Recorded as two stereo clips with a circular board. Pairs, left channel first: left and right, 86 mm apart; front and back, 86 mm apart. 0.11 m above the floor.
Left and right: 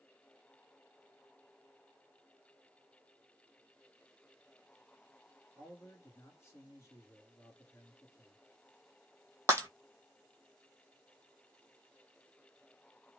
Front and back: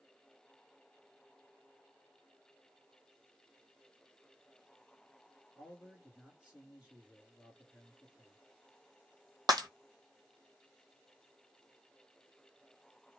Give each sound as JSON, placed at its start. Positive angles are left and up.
{"t": 5.5, "sound": "a man speaking", "azimuth_deg": 115, "distance_m": 1.9}
{"t": 9.5, "sound": "breaking glass", "azimuth_deg": -150, "distance_m": 0.9}